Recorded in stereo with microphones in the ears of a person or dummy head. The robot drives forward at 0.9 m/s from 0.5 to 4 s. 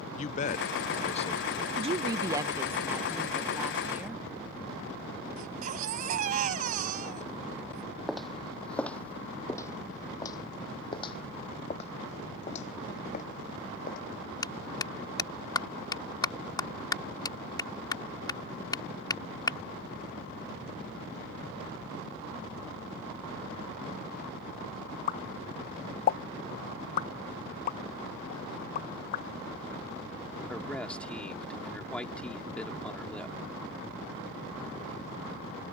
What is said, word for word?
You bet. Did you read the evidence about Hunford last year? Breast heaved, and her white teeth bit upon her lip.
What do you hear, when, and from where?
0.2 s a man speaking: 35° left (ahead or behind); by 1.7 s 20° left (ahead or behind)
1.8 s a woman speaking: 30° right (ahead or behind); by 4.2 s 5° right (ahead or behind)
5.4 s a baby crying: 45° right (ahead or behind)
8.1 s footsteps: centre (ahead or behind); by 14.0 s 45° left (ahead or behind)
14.4 s a clap: 20° left (ahead or behind)
25.1 s a pop: 45° left (ahead or behind)
30.5 s a man speaking: 5° left (ahead or behind)